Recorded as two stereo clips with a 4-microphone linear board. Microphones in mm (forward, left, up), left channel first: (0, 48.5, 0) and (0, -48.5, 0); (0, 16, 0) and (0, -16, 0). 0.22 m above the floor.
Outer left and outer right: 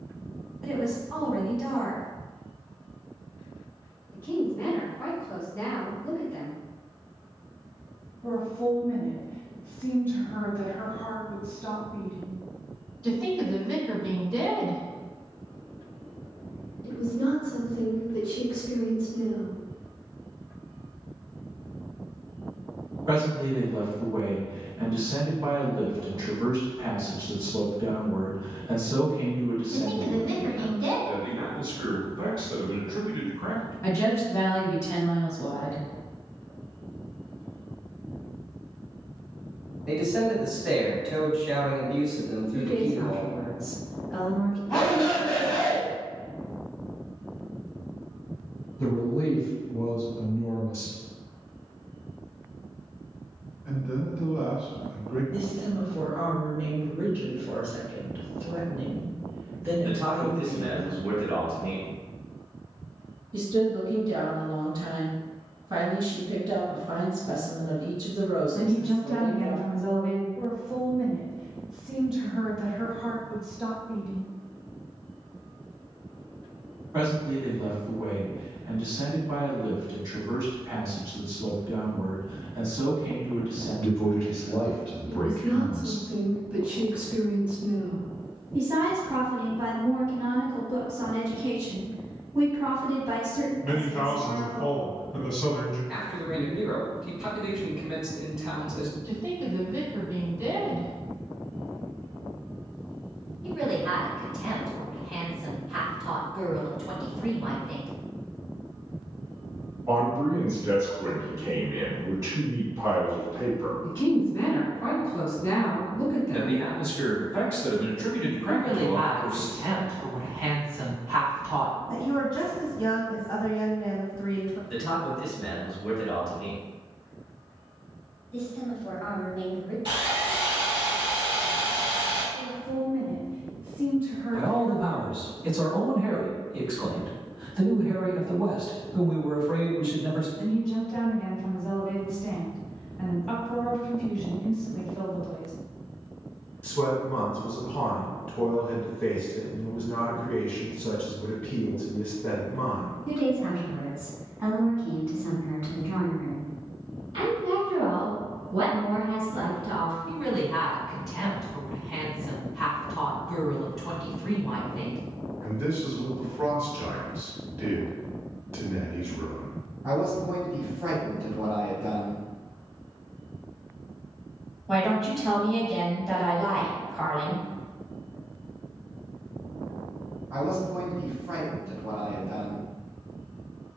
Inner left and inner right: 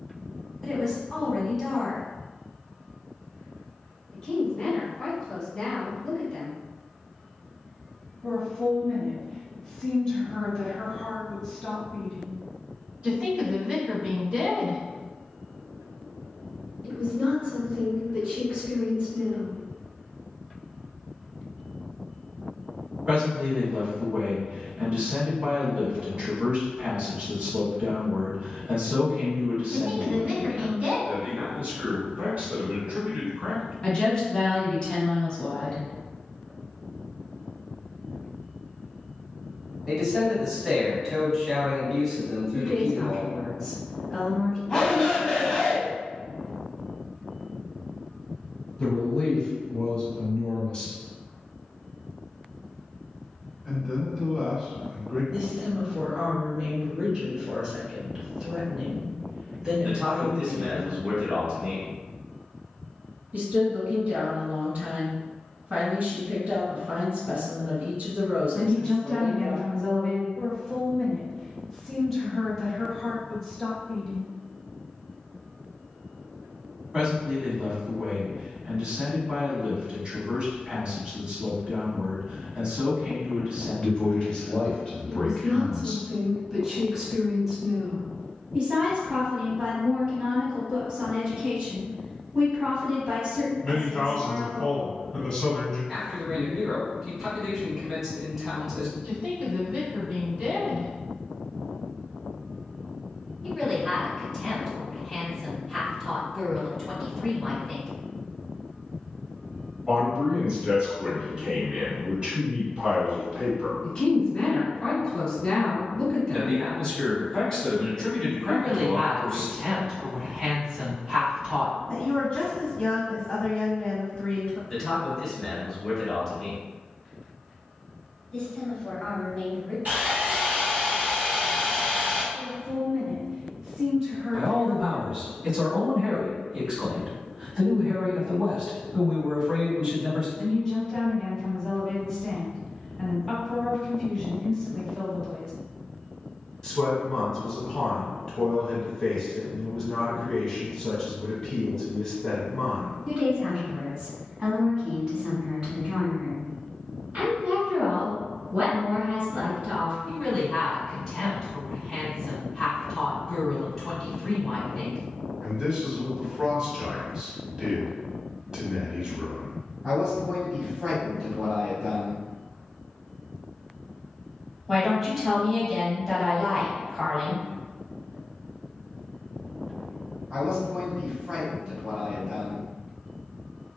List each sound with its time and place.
0.6 s a woman speaking: 5° right (ahead or behind), 1.4 m
4.1 s a woman speaking: 25° left (ahead or behind), 1.4 m
8.2 s a woman speaking: 20° left (ahead or behind), 1.5 m
13.0 s a woman speaking: 40° right (ahead or behind), 1.5 m
16.8 s a woman speaking: 45° right (ahead or behind), 1.9 m
23.1 s a man speaking: 45° right (ahead or behind), 1.5 m
29.7 s a woman speaking: 45° right (ahead or behind), 1.9 m
31.1 s a man speaking: 50° right (ahead or behind), 1.8 m
33.8 s a woman speaking: 30° left (ahead or behind), 1.3 m
39.9 s a man speaking: 10° right (ahead or behind), 1.4 m
42.5 s a woman speaking: centre (ahead or behind), 1.3 m
44.7 s a shout: 10° left (ahead or behind), 1.3 m
48.8 s a man speaking: 30° left (ahead or behind), 1.1 m
53.6 s a man speaking: 10° right (ahead or behind), 1.0 m
55.3 s a woman speaking: 20° right (ahead or behind), 1.4 m
59.8 s a man speaking: 35° right (ahead or behind), 1.3 m
63.3 s a woman speaking: 50° right (ahead or behind), 2.0 m
68.5 s a woman speaking: 5° left (ahead or behind), 1.2 m
70.4 s a woman speaking: 5° right (ahead or behind), 1.0 m
76.9 s a man speaking: 40° right (ahead or behind), 1.4 m
83.8 s a man speaking: 15° left (ahead or behind), 1.5 m
85.1 s a woman speaking: 15° right (ahead or behind), 1.0 m
88.5 s a woman speaking: 35° right (ahead or behind), 1.2 m
93.6 s a man speaking: 5° left (ahead or behind), 1.3 m
95.9 s a man speaking: 10° right (ahead or behind), 1.2 m
99.0 s a woman speaking: 35° right (ahead or behind), 1.7 m
103.4 s a woman speaking: 5° right (ahead or behind), 1.2 m
109.9 s a man speaking: 35° right (ahead or behind), 1.8 m
113.8 s a woman speaking: 30° left (ahead or behind), 1.3 m
116.3 s a man speaking: 20° left (ahead or behind), 1.3 m
118.5 s a woman speaking: 30° right (ahead or behind), 1.8 m
121.9 s a woman speaking: 30° left (ahead or behind), 1.1 m
124.7 s a man speaking: 5° left (ahead or behind), 1.4 m
128.3 s a woman speaking: 30° left (ahead or behind), 1.1 m
129.8 s sawing: 50° right (ahead or behind), 1.8 m
132.3 s a woman speaking: 20° right (ahead or behind), 1.3 m
134.3 s a man speaking: 30° right (ahead or behind), 1.8 m
140.4 s a woman speaking: 10° left (ahead or behind), 1.6 m
146.6 s a man speaking: 20° left (ahead or behind), 1.5 m
153.1 s a woman speaking: 25° right (ahead or behind), 1.5 m
157.1 s a woman speaking: 55° right (ahead or behind), 1.8 m
160.1 s a woman speaking: centre (ahead or behind), 1.5 m
165.4 s a man speaking: 25° right (ahead or behind), 1.0 m
169.8 s a man speaking: 25° right (ahead or behind), 1.0 m
174.7 s a woman speaking: centre (ahead or behind), 1.0 m
180.3 s a man speaking: 25° right (ahead or behind), 1.4 m